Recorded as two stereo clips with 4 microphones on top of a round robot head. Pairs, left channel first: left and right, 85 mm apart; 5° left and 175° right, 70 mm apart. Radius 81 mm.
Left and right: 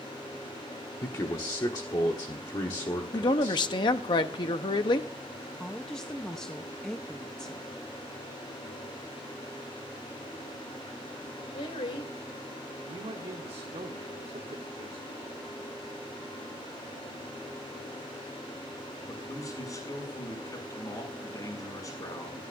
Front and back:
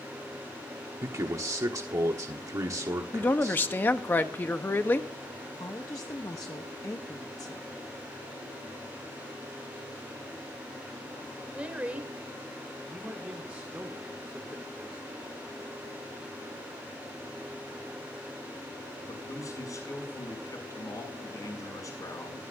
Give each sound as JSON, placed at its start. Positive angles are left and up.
{"t": 1.0, "sound": "a man speaking", "azimuth_deg": 145, "distance_m": 1.1}
{"t": 3.1, "sound": "a man speaking", "azimuth_deg": 65, "distance_m": 0.8}
{"t": 5.6, "sound": "a woman speaking", "azimuth_deg": 20, "distance_m": 0.6}
{"t": 11.5, "sound": "a woman speaking", "azimuth_deg": 115, "distance_m": 3.0}
{"t": 12.8, "sound": "a man speaking", "azimuth_deg": -105, "distance_m": 1.1}
{"t": 19.1, "sound": "a man speaking", "azimuth_deg": 45, "distance_m": 6.0}